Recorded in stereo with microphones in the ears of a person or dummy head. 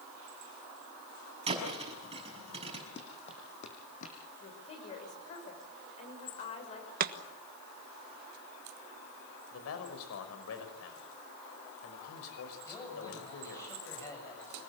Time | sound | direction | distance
1.5 | a thud | 30° right (ahead or behind) | 5 m
3.0 | running footsteps | 30° left (ahead or behind) | 3 m
4.4 | a woman speaking | 35° left (ahead or behind) | 6.5 m
7.0 | chopping | 45° right (ahead or behind) | 1.4 m
9.5 | a man speaking | 85° left | 5.5 m
12.7 | a man speaking | 15° left (ahead or behind) | 9 m